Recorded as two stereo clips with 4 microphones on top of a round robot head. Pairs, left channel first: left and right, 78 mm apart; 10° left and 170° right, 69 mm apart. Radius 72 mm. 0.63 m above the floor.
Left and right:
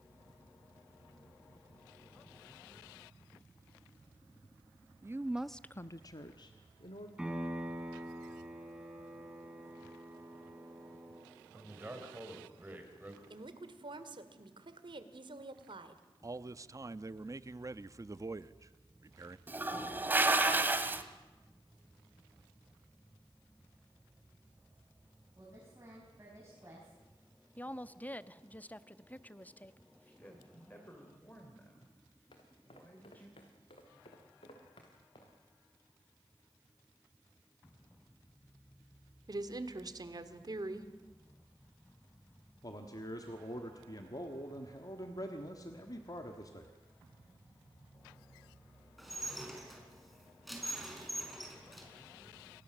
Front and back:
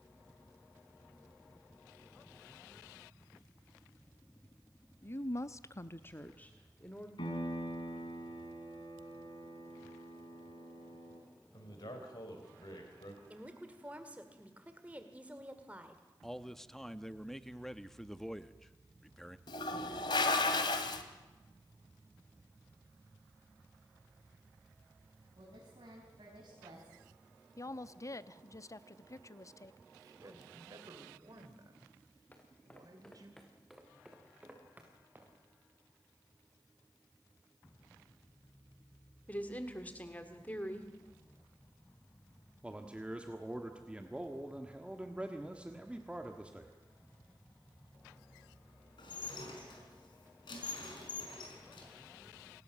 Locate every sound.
5.0 s a woman speaking: 45° right, 0.9 m; by 7.1 s 85° left, 1.9 m
7.2 s a piano: 10° right, 3.5 m
11.5 s a man speaking: 25° right, 4.5 m
13.3 s a woman speaking: 95° right, 1.9 m
16.2 s a man speaking: 75° right, 0.8 m
19.5 s a toilet flushing: 25° right, 1.4 m
25.4 s a woman speaking: 150° right, 4.5 m
27.6 s a woman speaking: 25° left, 0.8 m
29.9 s a man speaking: 165° left, 2.5 m
32.3 s footsteps: 75° left, 4.5 m; by 35.4 s 130° left, 5 m
39.3 s a woman speaking: 60° right, 1.8 m
42.6 s a man speaking: 120° left, 1.5 m
49.0 s dishes clattering: straight ahead, 5 m